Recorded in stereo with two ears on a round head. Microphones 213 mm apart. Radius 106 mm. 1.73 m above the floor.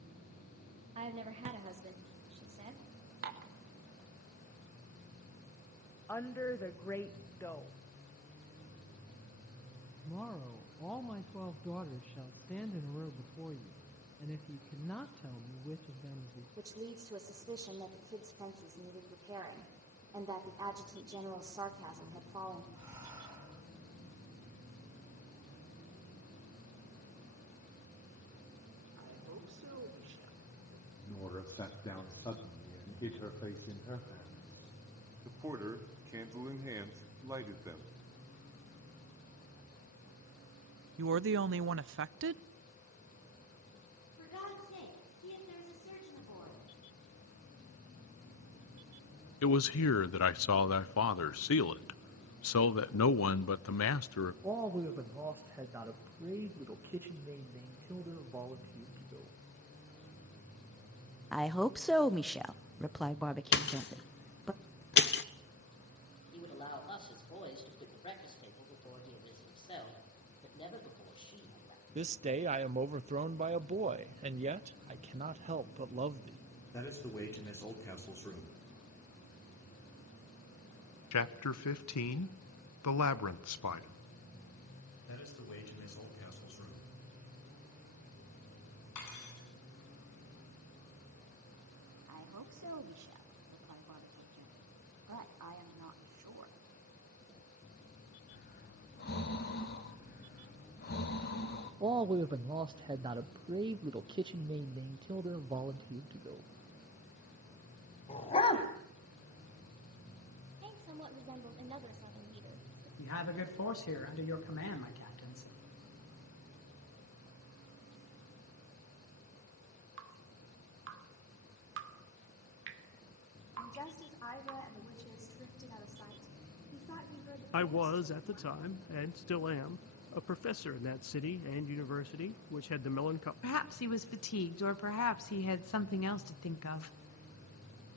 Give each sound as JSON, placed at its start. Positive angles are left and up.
{"t": 0.9, "sound": "a woman speaking", "side_deg": -25, "distance_m": 4.0}
{"t": 3.2, "sound": "dishes clattering", "side_deg": -45, "distance_m": 2.0}
{"t": 6.1, "sound": "a woman speaking", "side_deg": 10, "distance_m": 1.6}
{"t": 10.0, "sound": "a woman speaking", "side_deg": 5, "distance_m": 1.2}
{"t": 16.6, "sound": "a woman speaking", "side_deg": -15, "distance_m": 4.5}
{"t": 22.7, "sound": "breathing", "side_deg": -10, "distance_m": 7.5}
{"t": 29.0, "sound": "a woman speaking", "side_deg": -55, "distance_m": 6.0}
{"t": 31.0, "sound": "a man speaking", "side_deg": 15, "distance_m": 3.0}
{"t": 35.2, "sound": "a man speaking", "side_deg": -15, "distance_m": 3.0}
{"t": 41.0, "sound": "a woman speaking", "side_deg": -55, "distance_m": 0.6}
{"t": 44.2, "sound": "a woman speaking", "side_deg": 80, "distance_m": 5.0}
{"t": 49.4, "sound": "a man speaking", "side_deg": 65, "distance_m": 0.8}
{"t": 54.4, "sound": "a man speaking", "side_deg": -10, "distance_m": 2.0}
{"t": 61.3, "sound": "a woman speaking", "side_deg": 0, "distance_m": 0.9}
{"t": 63.5, "sound": "a pop", "side_deg": 45, "distance_m": 0.9}
{"t": 66.3, "sound": "a man speaking", "side_deg": 20, "distance_m": 6.5}
{"t": 72.0, "sound": "a man speaking", "side_deg": -30, "distance_m": 0.8}
{"t": 76.7, "sound": "a man speaking", "side_deg": 10, "distance_m": 4.0}
{"t": 81.1, "sound": "a man speaking", "side_deg": 70, "distance_m": 1.4}
{"t": 85.1, "sound": "a man speaking", "side_deg": 60, "distance_m": 7.0}
{"t": 89.0, "sound": "cutlery clinking", "side_deg": 85, "distance_m": 9.5}
{"t": 92.1, "sound": "a woman speaking", "side_deg": -85, "distance_m": 3.5}
{"t": 98.3, "sound": "breathing", "side_deg": 40, "distance_m": 2.5}
{"t": 101.8, "sound": "a man speaking", "side_deg": -20, "distance_m": 0.7}
{"t": 108.1, "sound": "a dog barking", "side_deg": 25, "distance_m": 2.5}
{"t": 110.6, "sound": "a woman speaking", "side_deg": -25, "distance_m": 3.5}
{"t": 113.0, "sound": "a man speaking", "side_deg": 60, "distance_m": 3.5}
{"t": 120.0, "sound": "dripping", "side_deg": -55, "distance_m": 2.0}
{"t": 123.6, "sound": "a woman speaking", "side_deg": 15, "distance_m": 6.0}
{"t": 127.5, "sound": "a man speaking", "side_deg": 65, "distance_m": 0.5}
{"t": 133.4, "sound": "a woman speaking", "side_deg": 65, "distance_m": 1.4}